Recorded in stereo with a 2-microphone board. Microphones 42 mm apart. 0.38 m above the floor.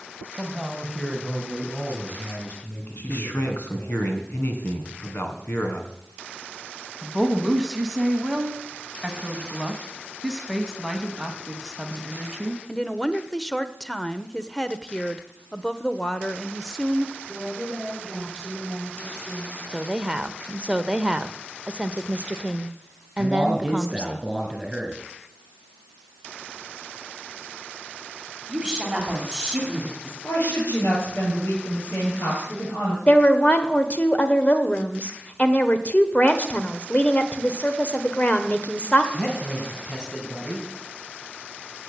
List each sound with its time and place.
0.4 s a man speaking: 10° right (ahead or behind), 2.5 m; by 4.0 s 45° left (ahead or behind), 4 m
3.0 s a man speaking: 50° left (ahead or behind), 3 m
7.0 s a woman speaking: 5° right (ahead or behind), 2.5 m
12.7 s a woman speaking: 15° left (ahead or behind), 1.0 m
17.3 s a woman speaking: 5° right (ahead or behind), 7 m
19.7 s a woman speaking: 25° right (ahead or behind), 0.9 m
23.2 s a man speaking: 15° right (ahead or behind), 2.5 m
28.5 s a woman speaking: 20° right (ahead or behind), 2.5 m
30.2 s a woman speaking: 60° left (ahead or behind), 8.5 m
33.1 s a woman speaking: 35° left (ahead or behind), 1.4 m
39.1 s a man speaking: 15° left (ahead or behind), 4 m